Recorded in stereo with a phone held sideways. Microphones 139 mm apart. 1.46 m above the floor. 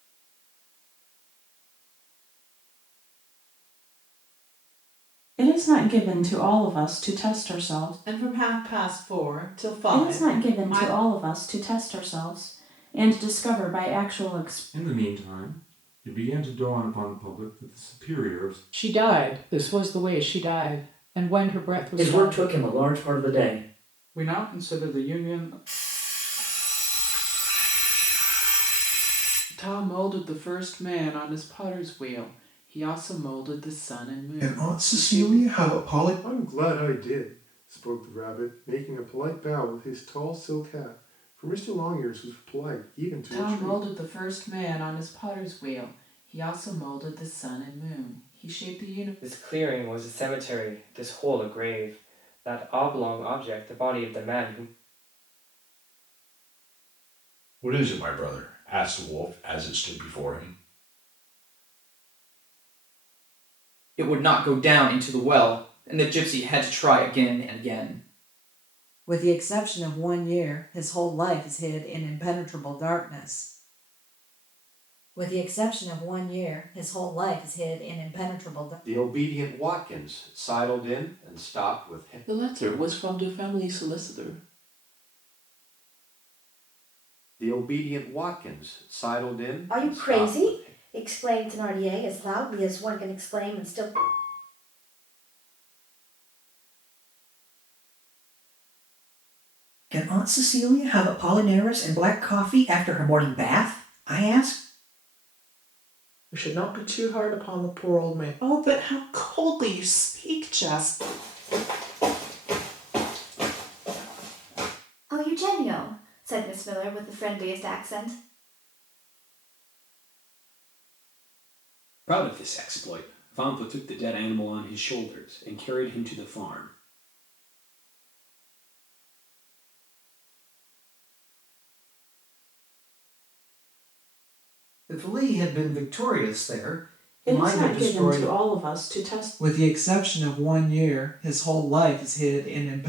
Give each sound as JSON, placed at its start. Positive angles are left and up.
{"t": 5.4, "sound": "a woman speaking", "side_deg": -5, "distance_m": 1.2}
{"t": 8.1, "sound": "a woman speaking", "side_deg": -70, "distance_m": 1.7}
{"t": 9.9, "sound": "a woman speaking", "side_deg": -15, "distance_m": 1.3}
{"t": 14.7, "sound": "a man speaking", "side_deg": -75, "distance_m": 2.0}
{"t": 18.7, "sound": "a woman speaking", "side_deg": -40, "distance_m": 0.6}
{"t": 22.0, "sound": "a man speaking", "side_deg": -70, "distance_m": 1.4}
{"t": 24.1, "sound": "a man speaking", "side_deg": -25, "distance_m": 1.2}
{"t": 25.7, "sound": "an alarm clock", "side_deg": -45, "distance_m": 1.7}
{"t": 29.5, "sound": "a woman speaking", "side_deg": 5, "distance_m": 0.7}
{"t": 34.4, "sound": "a man speaking", "side_deg": -65, "distance_m": 1.8}
{"t": 36.2, "sound": "a man speaking", "side_deg": 70, "distance_m": 0.9}
{"t": 43.2, "sound": "a woman speaking", "side_deg": 20, "distance_m": 1.2}
{"t": 49.2, "sound": "a man speaking", "side_deg": -55, "distance_m": 1.6}
{"t": 57.6, "sound": "a man speaking", "side_deg": -70, "distance_m": 1.7}
{"t": 64.0, "sound": "a man speaking", "side_deg": -80, "distance_m": 0.9}
{"t": 69.1, "sound": "a woman speaking", "side_deg": 20, "distance_m": 0.7}
{"t": 75.2, "sound": "a woman speaking", "side_deg": 40, "distance_m": 0.9}
{"t": 78.8, "sound": "a man speaking", "side_deg": -50, "distance_m": 1.4}
{"t": 82.3, "sound": "a woman speaking", "side_deg": -80, "distance_m": 0.7}
{"t": 87.4, "sound": "a man speaking", "side_deg": 10, "distance_m": 0.7}
{"t": 89.7, "sound": "a woman speaking", "side_deg": -75, "distance_m": 1.6}
{"t": 94.0, "sound": "a piano", "side_deg": -70, "distance_m": 1.6}
{"t": 99.9, "sound": "a man speaking", "side_deg": -55, "distance_m": 1.0}
{"t": 106.3, "sound": "a woman speaking", "side_deg": 15, "distance_m": 0.8}
{"t": 108.4, "sound": "a woman speaking", "side_deg": -70, "distance_m": 0.8}
{"t": 111.0, "sound": "footsteps", "side_deg": 35, "distance_m": 1.7}
{"t": 115.1, "sound": "a woman speaking", "side_deg": -25, "distance_m": 0.8}
{"t": 122.1, "sound": "a man speaking", "side_deg": 75, "distance_m": 0.6}
{"t": 134.9, "sound": "a man speaking", "side_deg": -20, "distance_m": 1.3}
{"t": 137.3, "sound": "a woman speaking", "side_deg": -30, "distance_m": 1.3}
{"t": 139.4, "sound": "a woman speaking", "side_deg": -50, "distance_m": 1.9}